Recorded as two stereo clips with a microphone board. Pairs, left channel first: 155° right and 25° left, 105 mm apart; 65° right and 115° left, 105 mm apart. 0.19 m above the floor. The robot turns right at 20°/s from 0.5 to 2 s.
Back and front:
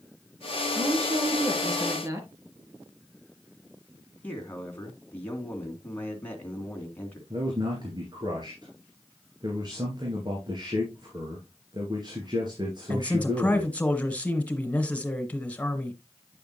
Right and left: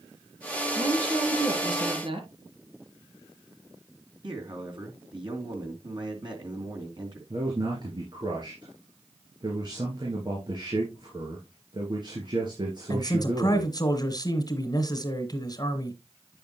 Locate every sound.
0.8 s a woman speaking: 60° left, 3 m; by 2.3 s 85° left, 3 m
4.2 s a man speaking: 130° left, 2 m
7.3 s a man speaking: 70° left, 3 m
12.9 s a man speaking: 90° right, 1.6 m